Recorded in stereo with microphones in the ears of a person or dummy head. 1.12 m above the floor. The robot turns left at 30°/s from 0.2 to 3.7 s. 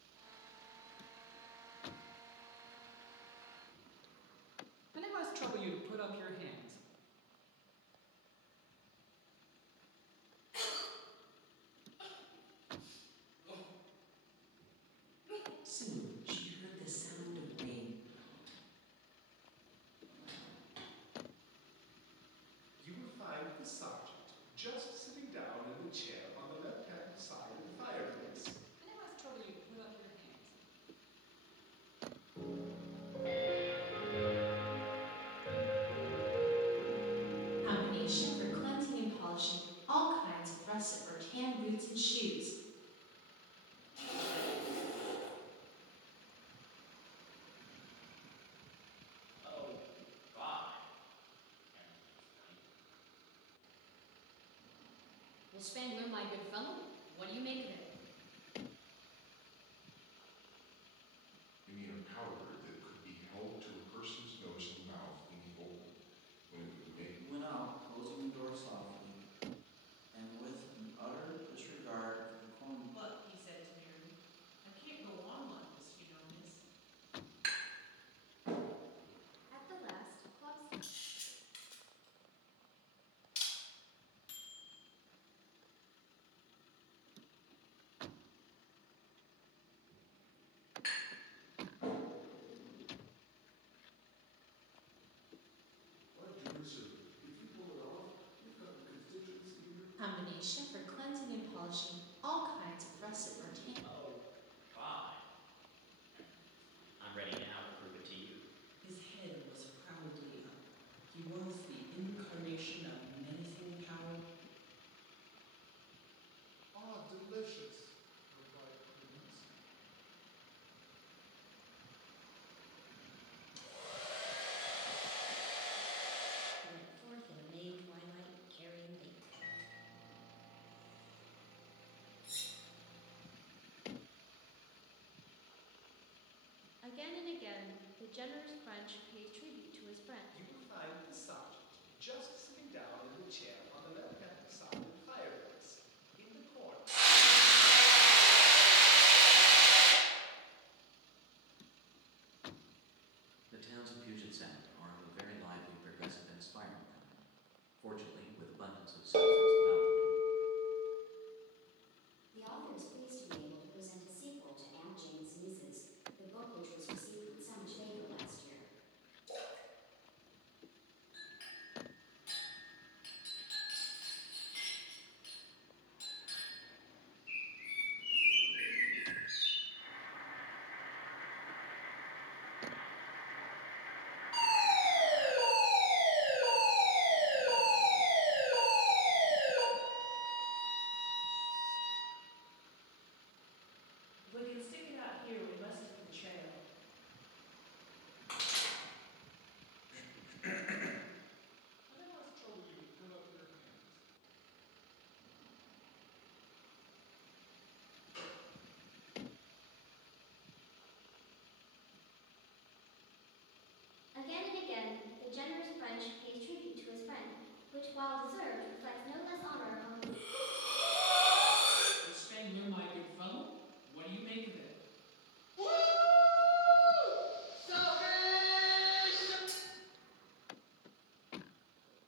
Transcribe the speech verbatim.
And it must trouble you to put up your hands. Soon she heard the sound of rain. You will find the sergeant just sitting down in the chair on the left-hand side of the fireplace. And it must trouble you to put up your hands. Combination for cleansing and polishing all kinds of russet or tan boots and shoes. Well, Spangler, my good fellow, what do you make of it? You mean a powder that could be held to a person's nose and mouth in the open when it would make... Went out, closing the door softly, and with an utter disregard for the corn... Look, he said to Mary, I can't go on like this, you know, miss. At the last, close. Combination for cleansing and polishing all kinds of russet or tan. Oh, fine. I'm ready now to prove it to you. His head was proudly up. He was the incarnation of menacing power. Ah, delicious, replied Prudence. He went forth in the May twilight, carrying bait. Again and again, the generous French paid tribute to his friend. You will find the sergeant just sitting down in the chair on the left-hand side of the fireplace, in the corner. The towns of Puget Sound are of a very lively, progressive, and inspiring kind. Fortunately, with abundance of substance about them. The author is pleased to be able to present a sequel to Aunt Jane's Nieces, the book which was received with so much favor last year. If we can stick it out here, we must have the trail. Again and again, the generous French pays tribute to his friend, which, while deserved, reflects no less honor upon the... Spangler, my good fellow, what do you make of it?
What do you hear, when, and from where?
5.0 s a man speaking: 65° right (ahead or behind), 0.6 m
10.5 s a cough: 45° left (ahead or behind), 1.1 m
12.0 s crying: 55° left (ahead or behind), 1.7 m
15.7 s a woman speaking: 45° right (ahead or behind), 1.2 m
18.0 s a drawer: 30° right (ahead or behind), 0.7 m
22.8 s a man speaking: 55° right (ahead or behind), 1.2 m
28.8 s a man speaking: 30° right (ahead or behind), 0.8 m
32.4 s a piano: 10° left (ahead or behind), 0.7 m
37.6 s a woman speaking: 60° left (ahead or behind), 1.9 m
44.0 s a zipper: 40° left (ahead or behind), 1.0 m
49.4 s a man speaking: 80° left, 1.9 m
55.5 s a woman speaking: 55° right (ahead or behind), 0.8 m
61.7 s a man speaking: 50° left (ahead or behind), 1.8 m
67.2 s a man speaking: 50° right (ahead or behind), 0.9 m
72.9 s a woman speaking: 45° left (ahead or behind), 1.4 m
77.4 s tapping: 60° right (ahead or behind), 1.2 m
79.5 s a woman speaking: 50° right (ahead or behind), 0.6 m
80.8 s a camera shutter: 50° left (ahead or behind), 0.9 m
84.3 s a microwave: 80° left, 0.5 m
90.8 s tapping: 45° left (ahead or behind), 1.2 m
96.2 s a man speaking: 85° left, 1.6 m
100.0 s a woman speaking: 25° right (ahead or behind), 1.1 m
103.8 s a man speaking: 75° right (ahead or behind), 1.3 m
107.0 s a man speaking: 35° right (ahead or behind), 0.8 m
108.8 s a woman speaking: 60° right (ahead or behind), 1.2 m
116.7 s a man speaking: 65° right (ahead or behind), 0.8 m
123.6 s a hair dryer: 30° left (ahead or behind), 1.0 m
126.6 s a woman speaking: 5° right (ahead or behind), 0.8 m
129.2 s a microwave: 80° left, 1.3 m
132.2 s cutlery clinking: 55° left (ahead or behind), 2.0 m
136.8 s a woman speaking: 5° right (ahead or behind), 0.6 m
140.3 s a man speaking: 50° left (ahead or behind), 1.0 m
146.9 s a scream: 80° right, 1.2 m
153.5 s a man speaking: 50° right (ahead or behind), 0.6 m
159.1 s a bell: 35° right (ahead or behind), 0.7 m
162.3 s a woman speaking: 65° left (ahead or behind), 1.8 m
169.3 s a splash: 55° left (ahead or behind), 1.1 m
171.1 s a clink: 75° left (ahead or behind), 1.9 m
177.3 s a bird: 45° left (ahead or behind), 1.3 m
179.7 s boiling: 60° left (ahead or behind), 1.8 m
184.3 s a fire alarm: 5° left (ahead or behind), 1.2 m
189.8 s a violin: 55° left (ahead or behind), 1.7 m
194.3 s a woman speaking: 60° left (ahead or behind), 1.4 m
198.3 s a pop: 60° left (ahead or behind), 1.5 m
199.9 s throat clearing: 50° left (ahead or behind), 0.5 m
201.9 s a man speaking: 25° left (ahead or behind), 0.8 m
208.1 s a gunshot: 85° left, 1.9 m
214.1 s a woman speaking: 70° left (ahead or behind), 1.8 m
220.1 s breathing: 10° left (ahead or behind), 0.9 m
222.0 s a woman speaking: 80° left, 2.0 m
225.6 s a shout: 50° left (ahead or behind), 1.0 m
229.5 s a clink: 75° left (ahead or behind), 2.0 m